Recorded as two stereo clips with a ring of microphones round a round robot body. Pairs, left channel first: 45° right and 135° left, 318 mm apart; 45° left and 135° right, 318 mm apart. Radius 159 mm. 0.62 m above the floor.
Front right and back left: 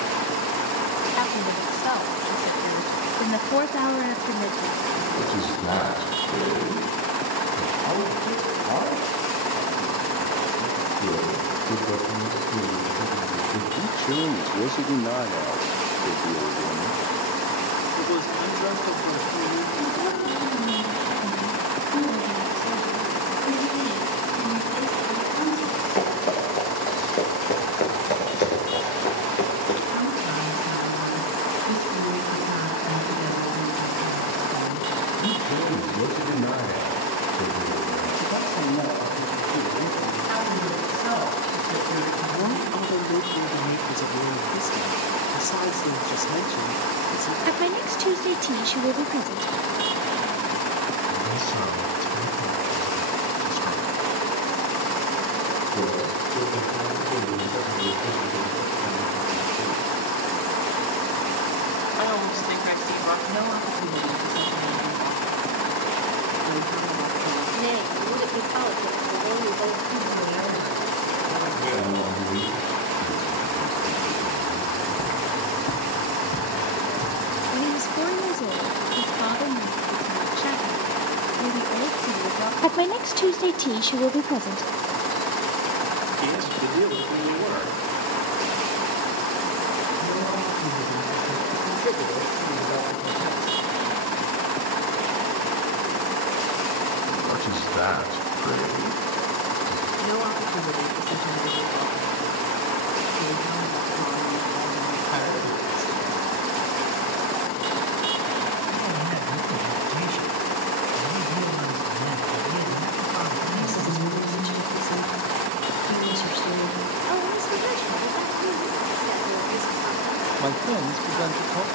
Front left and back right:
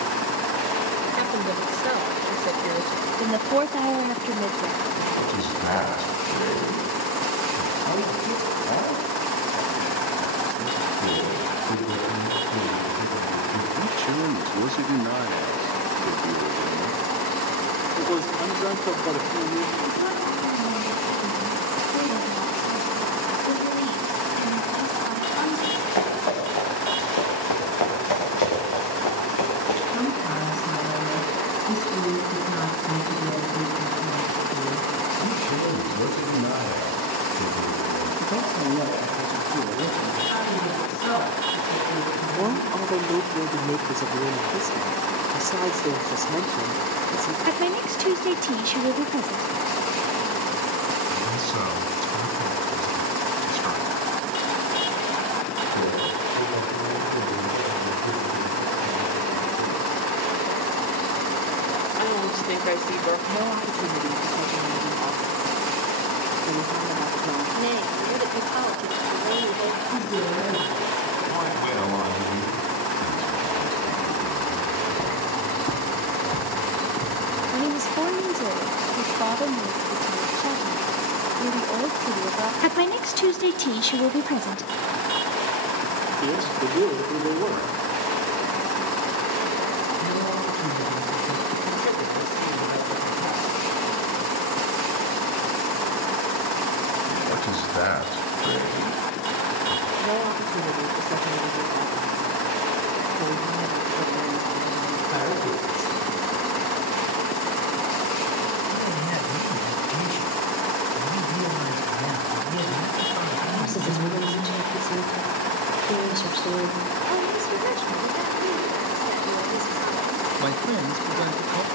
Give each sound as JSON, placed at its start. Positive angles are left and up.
{"t": 1.2, "sound": "a woman speaking", "azimuth_deg": -75, "distance_m": 2.0}
{"t": 3.2, "sound": "a woman speaking", "azimuth_deg": -75, "distance_m": 0.7}
{"t": 5.0, "sound": "a man speaking", "azimuth_deg": 30, "distance_m": 5.5}
{"t": 7.8, "sound": "a man speaking", "azimuth_deg": -15, "distance_m": 4.5}
{"t": 11.0, "sound": "a man speaking", "azimuth_deg": 10, "distance_m": 8.0}
{"t": 13.8, "sound": "a man speaking", "azimuth_deg": -115, "distance_m": 0.8}
{"t": 18.0, "sound": "a man speaking", "azimuth_deg": -35, "distance_m": 1.3}
{"t": 19.8, "sound": "a woman speaking", "azimuth_deg": 25, "distance_m": 6.0}
{"t": 25.6, "sound": "running footsteps", "azimuth_deg": 20, "distance_m": 10.0}
{"t": 29.9, "sound": "a woman speaking", "azimuth_deg": 125, "distance_m": 8.0}
{"t": 35.2, "sound": "a man speaking", "azimuth_deg": 5, "distance_m": 3.0}
{"t": 38.2, "sound": "a man speaking", "azimuth_deg": -30, "distance_m": 5.5}
{"t": 40.3, "sound": "a woman speaking", "azimuth_deg": 85, "distance_m": 6.5}
{"t": 42.3, "sound": "a woman speaking", "azimuth_deg": -55, "distance_m": 1.0}
{"t": 47.5, "sound": "a woman speaking", "azimuth_deg": 175, "distance_m": 0.6}
{"t": 51.1, "sound": "a man speaking", "azimuth_deg": -90, "distance_m": 3.0}
{"t": 55.7, "sound": "a man speaking", "azimuth_deg": 40, "distance_m": 10.0}
{"t": 62.0, "sound": "a woman speaking", "azimuth_deg": -20, "distance_m": 1.5}
{"t": 63.3, "sound": "a woman speaking", "azimuth_deg": 160, "distance_m": 1.6}
{"t": 67.5, "sound": "a woman speaking", "azimuth_deg": 180, "distance_m": 1.5}
{"t": 69.9, "sound": "a woman speaking", "azimuth_deg": 125, "distance_m": 7.5}
{"t": 71.3, "sound": "a man speaking", "azimuth_deg": 15, "distance_m": 6.5}
{"t": 74.6, "sound": "footsteps", "azimuth_deg": -40, "distance_m": 5.5}
{"t": 77.5, "sound": "a woman speaking", "azimuth_deg": -65, "distance_m": 0.9}
{"t": 82.6, "sound": "a woman speaking", "azimuth_deg": 25, "distance_m": 0.7}
{"t": 86.2, "sound": "a man speaking", "azimuth_deg": 150, "distance_m": 2.0}
{"t": 90.0, "sound": "a woman speaking", "azimuth_deg": -5, "distance_m": 7.0}
{"t": 91.5, "sound": "a man speaking", "azimuth_deg": 15, "distance_m": 1.9}
{"t": 97.1, "sound": "a man speaking", "azimuth_deg": -10, "distance_m": 2.5}
{"t": 100.0, "sound": "a woman speaking", "azimuth_deg": -80, "distance_m": 1.8}
{"t": 105.1, "sound": "a man speaking", "azimuth_deg": 125, "distance_m": 5.0}
{"t": 108.7, "sound": "a man speaking", "azimuth_deg": 95, "distance_m": 3.0}
{"t": 113.5, "sound": "a woman speaking", "azimuth_deg": -30, "distance_m": 2.5}
{"t": 117.1, "sound": "a woman speaking", "azimuth_deg": 175, "distance_m": 1.8}
{"t": 120.4, "sound": "a man speaking", "azimuth_deg": -155, "distance_m": 0.9}